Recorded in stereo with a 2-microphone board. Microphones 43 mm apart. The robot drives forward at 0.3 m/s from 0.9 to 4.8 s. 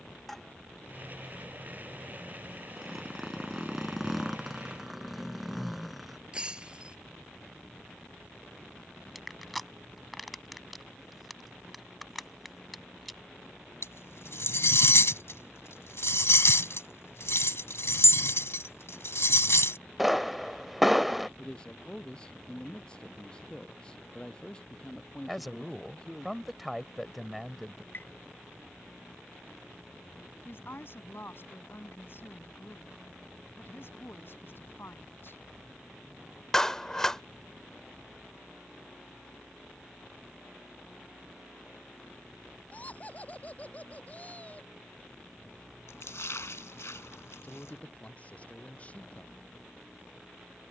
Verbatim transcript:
As a rule, from the type that demanded the... His eyes had lost their unconcerned glitter, but his voice was defiant. So did the plump sister when she came.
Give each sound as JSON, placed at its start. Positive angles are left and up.
{"t": 0.3, "sound": "dishes clattering", "side_deg": 5}
{"t": 2.8, "sound": "a zipper", "side_deg": 0}
{"t": 6.3, "sound": "breaking glass", "side_deg": -20}
{"t": 9.2, "sound": "crushing", "side_deg": 0}
{"t": 13.8, "sound": "cutlery clinking", "side_deg": 65}
{"t": 20.0, "sound": "a pop", "side_deg": 0}
{"t": 21.4, "sound": "a man speaking", "side_deg": 20}
{"t": 25.3, "sound": "a man speaking", "side_deg": 0}
{"t": 27.9, "sound": "tapping", "side_deg": 45}
{"t": 30.4, "sound": "a woman speaking", "side_deg": 55}
{"t": 36.5, "sound": "a clap", "side_deg": 10}
{"t": 42.7, "sound": "laughter", "side_deg": 30}
{"t": 45.9, "sound": "a splash", "side_deg": 75}
{"t": 47.4, "sound": "a man speaking", "side_deg": 30}